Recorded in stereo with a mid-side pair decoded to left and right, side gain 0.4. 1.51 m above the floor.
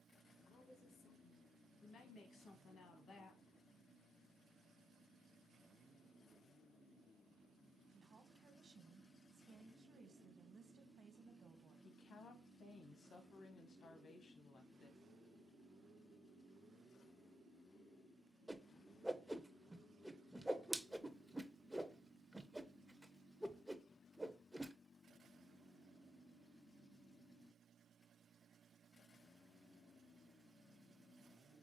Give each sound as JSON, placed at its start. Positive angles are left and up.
{"t": 0.5, "sound": "a woman speaking", "azimuth_deg": 65, "distance_m": 0.8}
{"t": 1.8, "sound": "a woman speaking", "azimuth_deg": 65, "distance_m": 1.3}
{"t": 7.9, "sound": "a woman speaking", "azimuth_deg": -55, "distance_m": 1.2}
{"t": 11.8, "sound": "a woman speaking", "azimuth_deg": 70, "distance_m": 1.2}
{"t": 18.5, "sound": "a whoosh", "azimuth_deg": -5, "distance_m": 0.6}